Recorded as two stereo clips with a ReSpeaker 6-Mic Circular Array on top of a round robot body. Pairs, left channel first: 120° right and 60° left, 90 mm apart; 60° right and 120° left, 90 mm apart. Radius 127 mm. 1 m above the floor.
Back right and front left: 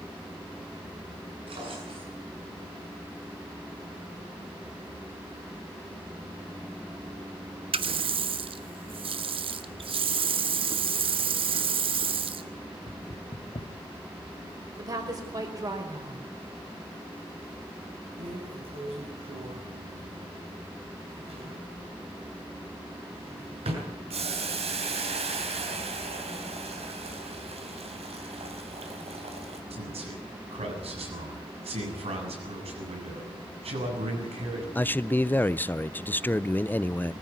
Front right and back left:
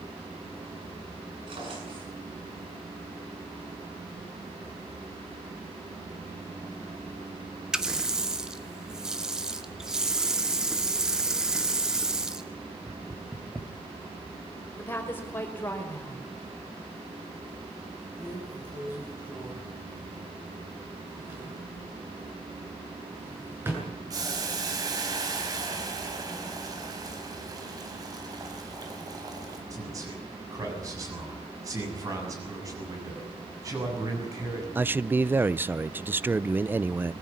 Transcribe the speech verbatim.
The path is quite dry now. Seeing Franz approach the window. Shall I bring the carriage? I should be very sorry to disturb you in any way.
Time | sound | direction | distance
1.5 | a drawer | 85° left | 8 m
7.7 | a running tap | 35° left | 1.2 m
12.9 | knocking | 160° right | 1.8 m
14.8 | a woman speaking | 10° left | 5 m
18.2 | a drawer | 50° left | 7 m
24.1 | boiling | 65° left | 4 m
29.7 | a man speaking | 65° left | 7.5 m
34.8 | a man speaking | straight behind | 0.7 m